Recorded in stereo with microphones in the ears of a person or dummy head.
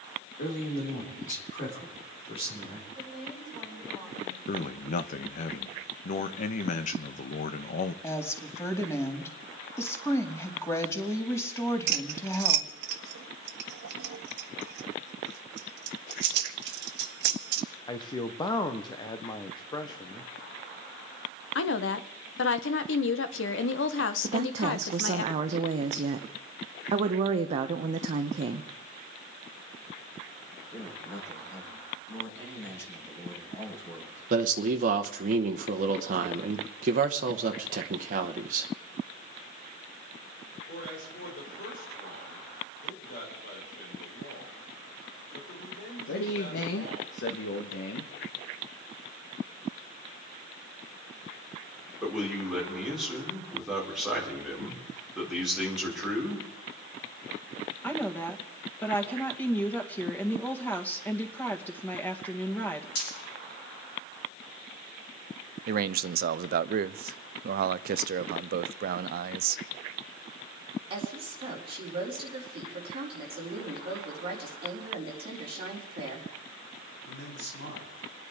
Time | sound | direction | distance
0.4 | a man speaking | 50° left (ahead or behind) | 4 m
2.9 | a woman speaking | 5° right (ahead or behind) | 7.5 m
4.5 | a man speaking | 50° left (ahead or behind) | 1.1 m
8.0 | a woman speaking | 15° left (ahead or behind) | 2.5 m
11.9 | cutlery clinking | 65° right (ahead or behind) | 1.2 m
17.9 | a man speaking | 25° left (ahead or behind) | 0.9 m
21.6 | a woman speaking | 80° left | 1.1 m
24.2 | a woman speaking | 35° right (ahead or behind) | 0.9 m
30.7 | a man speaking | 10° left (ahead or behind) | 8 m
34.3 | a man speaking | 50° right (ahead or behind) | 0.9 m
40.7 | a man speaking | 55° left (ahead or behind) | 7 m
46.1 | a man speaking | 75° left (ahead or behind) | 1.4 m
52.0 | a man speaking | 5° right (ahead or behind) | 5 m
57.8 | a woman speaking | 10° left (ahead or behind) | 1.8 m
63.0 | frying | 70° left (ahead or behind) | 7.5 m
65.7 | a man speaking | 55° right (ahead or behind) | 0.5 m
70.9 | a woman speaking | 30° right (ahead or behind) | 4.5 m
77.1 | a man speaking | 80° left | 8.5 m